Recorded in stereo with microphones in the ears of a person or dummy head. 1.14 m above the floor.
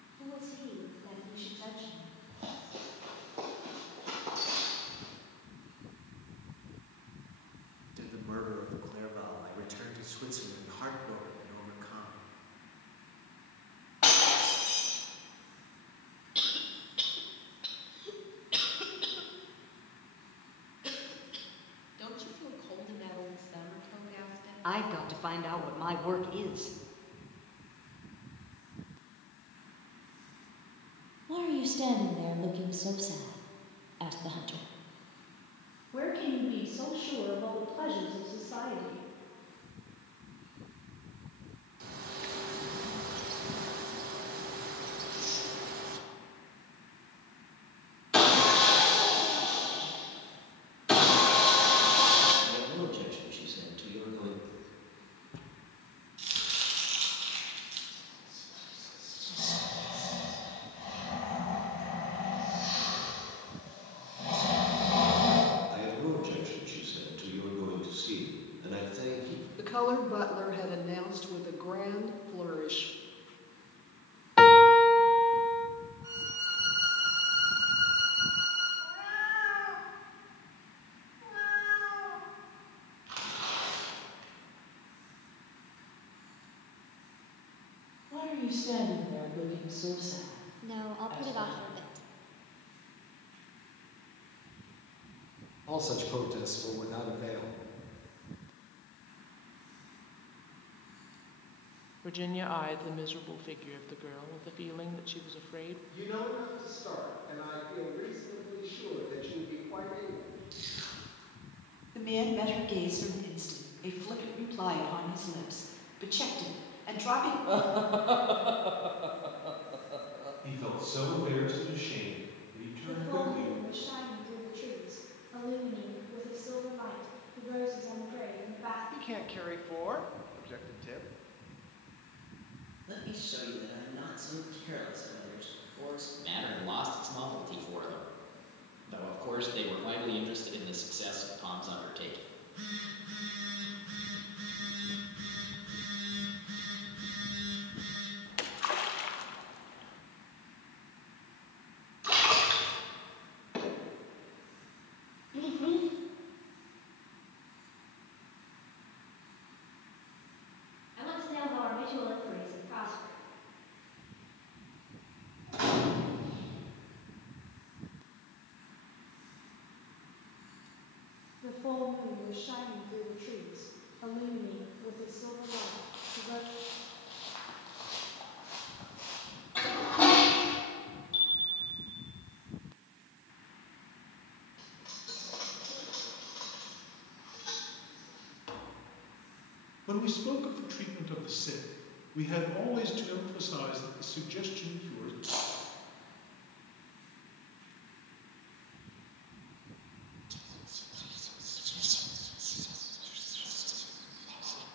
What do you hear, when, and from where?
0.2 s a woman speaking: 10° left (ahead or behind), 3.5 m
2.3 s running footsteps: 25° right (ahead or behind), 1.8 m; by 5.1 s 30° right (ahead or behind), 3 m
8.0 s a man speaking: 65° right (ahead or behind), 1.4 m
14.0 s breaking glass: 40° left (ahead or behind), 1.5 m
16.4 s a cough: 5° right (ahead or behind), 1.4 m
22.0 s a woman speaking: 50° left (ahead or behind), 2 m
24.6 s a man speaking: 5° right (ahead or behind), 0.7 m
31.3 s a woman speaking: 25° right (ahead or behind), 0.9 m
35.9 s a woman speaking: 25° left (ahead or behind), 1.6 m
41.8 s a bird: 50° right (ahead or behind), 0.7 m
45.0 s tearing paper: 20° right (ahead or behind), 2 m
48.1 s sawing: 5° left (ahead or behind), 1.1 m
52.4 s a man speaking: 50° right (ahead or behind), 1.8 m
54.5 s a whoosh: 70° left (ahead or behind), 1.0 m
56.2 s chopping: 35° right (ahead or behind), 1.3 m
57.9 s whispering: 45° left (ahead or behind), 1.6 m
59.4 s snoring: 40° left (ahead or behind), 3 m
65.7 s a man speaking: 55° right (ahead or behind), 2.0 m
69.6 s a woman speaking: 10° left (ahead or behind), 1.4 m
74.4 s a piano: centre (ahead or behind), 0.5 m
76.0 s a violin: 10° right (ahead or behind), 0.9 m
78.8 s a cat meowing: 45° left (ahead or behind), 1.3 m
83.1 s tearing paper: 65° right (ahead or behind), 1.6 m
88.1 s a woman speaking: 20° left (ahead or behind), 3 m
90.6 s a woman speaking: 25° right (ahead or behind), 0.5 m
95.7 s a man speaking: 10° left (ahead or behind), 1.2 m
102.0 s a woman speaking: 10° left (ahead or behind), 0.5 m
105.9 s a woman speaking: 25° left (ahead or behind), 3.5 m
110.5 s crushing: 50° right (ahead or behind), 2.5 m
112.0 s a woman speaking: 15° left (ahead or behind), 2 m
117.5 s laughter: 30° right (ahead or behind), 0.8 m
120.4 s a man speaking: 30° right (ahead or behind), 2.5 m
122.9 s a woman speaking: 10° right (ahead or behind), 2.5 m
128.9 s a man speaking: 5° left (ahead or behind), 0.8 m
132.9 s a man speaking: 40° right (ahead or behind), 1.5 m
136.2 s a man speaking: 30° right (ahead or behind), 1.5 m
142.3 s a phone buzzing: 65° right (ahead or behind), 1.6 m
148.3 s a splash: 45° left (ahead or behind), 0.7 m
152.0 s a splash: 10° right (ahead or behind), 1.1 m
153.5 s hammering: 5° left (ahead or behind), 3.5 m
155.3 s a child speaking: 35° left (ahead or behind), 0.8 m
161.0 s a woman speaking: 60° left (ahead or behind), 3.5 m
165.5 s a gunshot: 60° right (ahead or behind), 1.8 m
171.4 s a woman speaking: 45° left (ahead or behind), 1.1 m
175.4 s footsteps: 45° left (ahead or behind), 1.7 m; by 179.4 s 15° left (ahead or behind), 3.5 m
179.6 s a toilet flushing: 5° left (ahead or behind), 1.0 m
181.1 s a chime: 60° left (ahead or behind), 3.5 m
184.6 s a dropped coin: 20° left (ahead or behind), 0.6 m
188.5 s tapping: 75° left (ahead or behind), 1.5 m
189.9 s a man speaking: 50° left (ahead or behind), 1.6 m
195.2 s a dropped coin: 5° right (ahead or behind), 3 m
200.3 s whispering: 35° right (ahead or behind), 0.8 m